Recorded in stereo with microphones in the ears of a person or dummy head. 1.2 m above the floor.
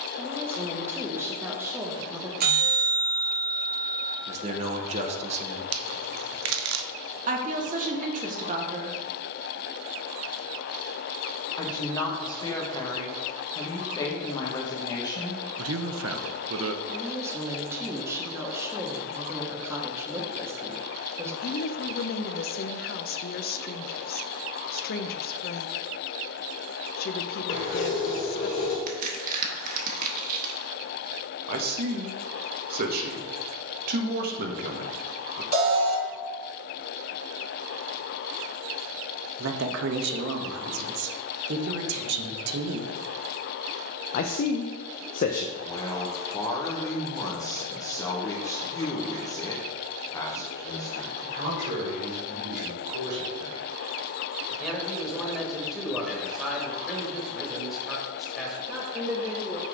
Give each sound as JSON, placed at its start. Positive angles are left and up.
{"t": 0.2, "sound": "a woman speaking", "side_deg": -10, "distance_m": 1.2}
{"t": 2.4, "sound": "a bell", "side_deg": -50, "distance_m": 1.5}
{"t": 4.3, "sound": "a man speaking", "side_deg": -35, "distance_m": 0.8}
{"t": 5.7, "sound": "a crack", "side_deg": -70, "distance_m": 0.6}
{"t": 7.3, "sound": "a woman speaking", "side_deg": -40, "distance_m": 0.8}
{"t": 11.6, "sound": "a woman speaking", "side_deg": 25, "distance_m": 1.2}
{"t": 15.6, "sound": "a man speaking", "side_deg": -65, "distance_m": 0.6}
{"t": 16.9, "sound": "a woman speaking", "side_deg": -15, "distance_m": 1.1}
{"t": 21.4, "sound": "a woman speaking", "side_deg": 50, "distance_m": 0.6}
{"t": 27.5, "sound": "keys jangling", "side_deg": 45, "distance_m": 2.5}
{"t": 28.9, "sound": "a crack", "side_deg": -45, "distance_m": 1.2}
{"t": 31.5, "sound": "a man speaking", "side_deg": -55, "distance_m": 1.0}
{"t": 35.5, "sound": "an alarm", "side_deg": -35, "distance_m": 1.1}
{"t": 39.4, "sound": "a woman speaking", "side_deg": -75, "distance_m": 1.0}
{"t": 44.1, "sound": "a man speaking", "side_deg": 50, "distance_m": 0.6}
{"t": 45.5, "sound": "a man speaking", "side_deg": 20, "distance_m": 1.3}
{"t": 51.2, "sound": "a man speaking", "side_deg": -65, "distance_m": 3.0}
{"t": 54.5, "sound": "a man speaking", "side_deg": 0, "distance_m": 1.4}
{"t": 58.7, "sound": "a woman speaking", "side_deg": -10, "distance_m": 0.7}